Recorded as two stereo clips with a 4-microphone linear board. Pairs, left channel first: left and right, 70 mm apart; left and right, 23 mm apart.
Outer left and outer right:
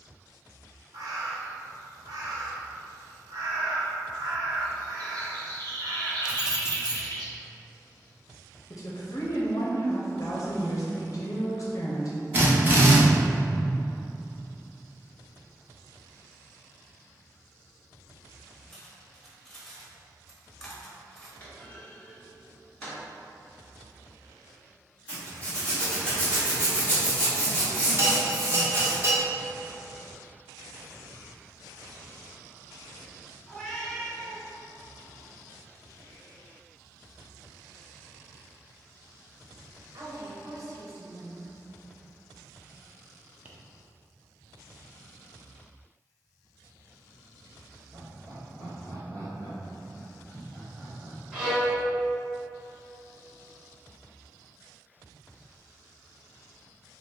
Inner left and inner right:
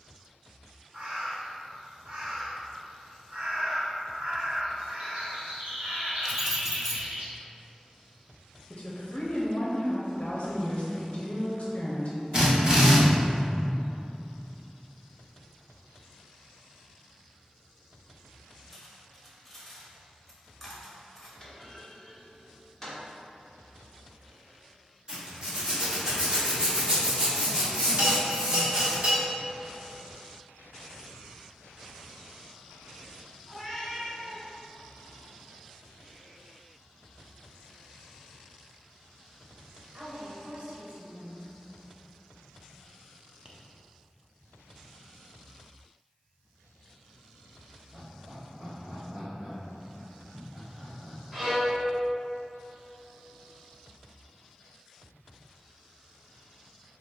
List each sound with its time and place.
0.9 s a bird: 65° right (ahead or behind), 1.3 m
6.2 s keys jangling: 10° right (ahead or behind), 0.5 m
8.7 s a woman speaking: 50° left (ahead or behind), 0.7 m
12.3 s a drill: 30° right (ahead or behind), 1.0 m
18.7 s cutlery clinking: 5° left (ahead or behind), 0.9 m
21.4 s a clunk: 20° left (ahead or behind), 1.5 m
25.1 s a zipper: 30° right (ahead or behind), 1.9 m
28.0 s a bell: 40° right (ahead or behind), 0.9 m
33.5 s a cat meowing: 5° left (ahead or behind), 1.2 m
39.9 s a woman speaking: 55° right (ahead or behind), 1.1 m
43.5 s tapping: 20° right (ahead or behind), 0.5 m
47.9 s laughter: 50° right (ahead or behind), 1.9 m
51.3 s a violin: 15° right (ahead or behind), 1.5 m